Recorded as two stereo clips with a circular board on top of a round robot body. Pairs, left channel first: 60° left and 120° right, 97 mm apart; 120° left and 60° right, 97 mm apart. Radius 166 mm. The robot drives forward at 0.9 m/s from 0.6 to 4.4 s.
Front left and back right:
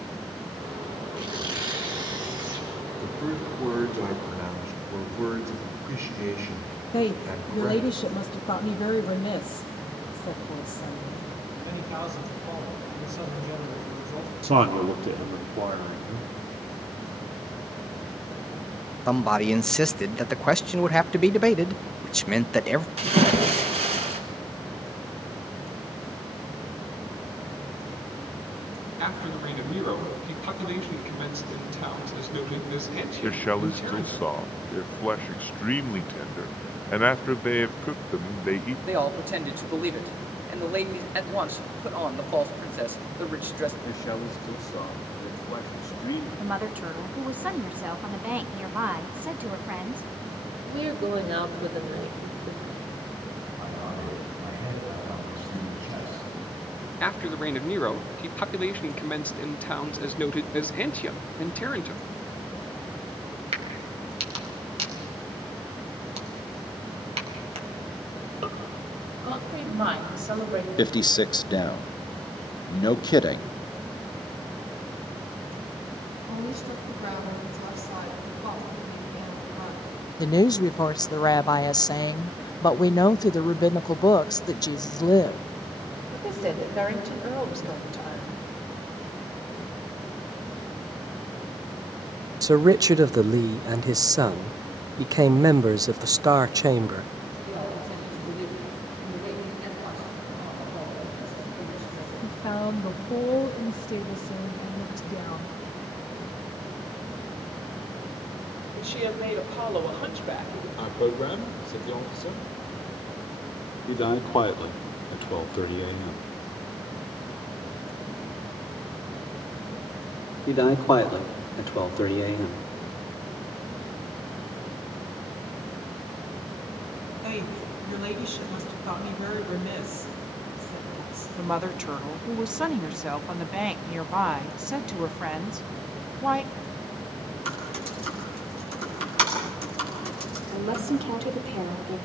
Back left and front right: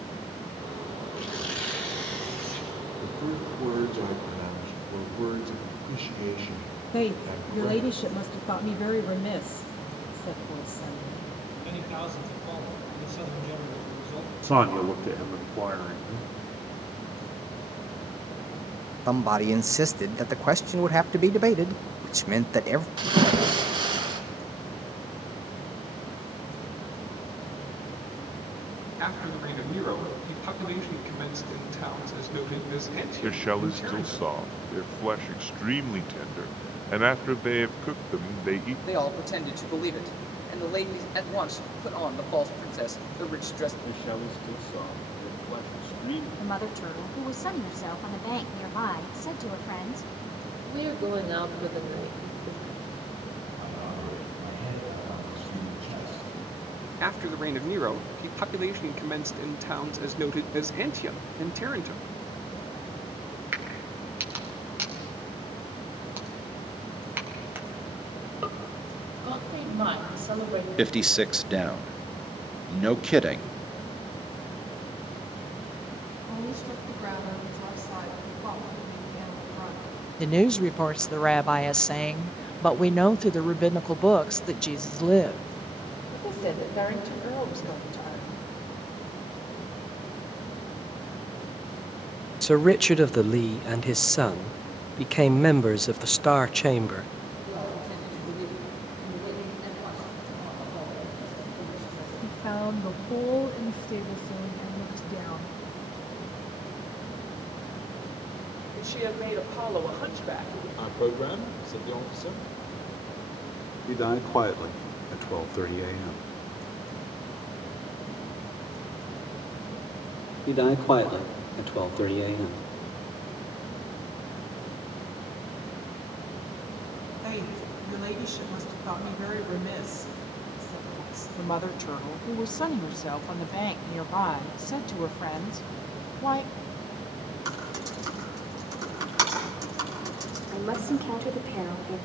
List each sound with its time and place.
1.2 s tearing paper: 160° right, 5 m; by 2.7 s 165° right, 6.5 m
3.0 s a man speaking: 40° right, 3 m; by 7.9 s 60° right, 2.5 m
6.9 s a woman speaking: 95° left, 1.2 m
11.6 s a man speaking: 65° right, 8 m
14.4 s a man speaking: 130° right, 1.6 m
19.1 s a man speaking: 20° right, 0.7 m
23.0 s a splash: 100° right, 2.5 m
29.0 s a man speaking: 125° right, 6 m
33.2 s a man speaking: 5° left, 0.6 m
38.9 s a man speaking: 170° left, 1.9 m
43.8 s a man speaking: 110° left, 1.6 m
46.4 s a woman speaking: 170° left, 1.3 m
50.7 s a woman speaking: 95° right, 3 m
53.5 s a man speaking: 75° right, 8.5 m
57.0 s a man speaking: 10° right, 1.0 m
63.5 s a crack: 130° right, 4.5 m
69.2 s a woman speaking: 85° right, 5.5 m
70.8 s a man speaking: 25° left, 0.7 m
76.2 s a woman speaking: 135° right, 8.5 m
80.2 s a woman speaking: 40° left, 0.6 m
86.1 s a woman speaking: 170° left, 3.5 m
92.4 s a man speaking: 155° right, 0.6 m
97.5 s a man speaking: 110° right, 7.5 m
102.2 s a woman speaking: 95° left, 1.3 m
108.8 s a woman speaking: 120° right, 3.5 m
110.8 s a man speaking: 100° left, 2.5 m
113.9 s a man speaking: 75° left, 1.2 m
120.5 s a man speaking: 110° left, 2 m
127.2 s a woman speaking: 120° right, 5.5 m
131.4 s a woman speaking: 160° left, 1.4 m
137.4 s typing on a keyboard: 115° right, 8.5 m
140.5 s a woman speaking: 130° right, 2.5 m